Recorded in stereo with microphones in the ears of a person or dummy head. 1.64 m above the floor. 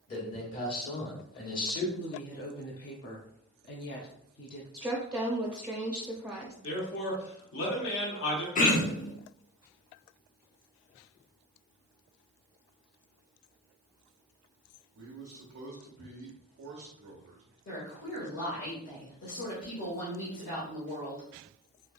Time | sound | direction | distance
0.1 | a man speaking | 45° left (ahead or behind) | 1.2 m
2.0 | a woman speaking | 55° left (ahead or behind) | 0.6 m
4.7 | a woman speaking | 5° right (ahead or behind) | 0.5 m
6.6 | a man speaking | 65° left (ahead or behind) | 0.9 m
8.6 | throat clearing | 40° left (ahead or behind) | 0.6 m
14.9 | a man speaking | 60° right (ahead or behind) | 0.9 m
17.6 | a woman speaking | 75° left (ahead or behind) | 1.3 m